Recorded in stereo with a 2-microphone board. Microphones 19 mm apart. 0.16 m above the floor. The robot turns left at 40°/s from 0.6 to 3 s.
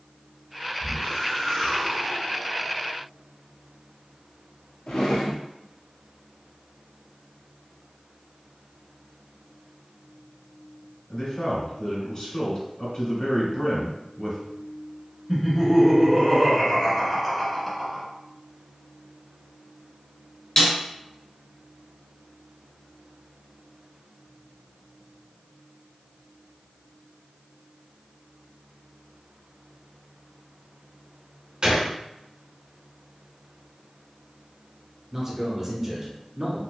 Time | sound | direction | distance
0.8 | a whoosh | 20° left | 1.4 m
4.9 | a drawer | 65° left (ahead or behind) | 1.1 m
11.1 | a man speaking | 40° left (ahead or behind) | 1.8 m
15.3 | laughter | 5° left (ahead or behind) | 1.5 m
20.6 | a snare drum | 25° left (ahead or behind) | 1.8 m
31.6 | a gunshot | 40° right (ahead or behind) | 1.0 m
35.1 | a man speaking | 15° right (ahead or behind) | 1.7 m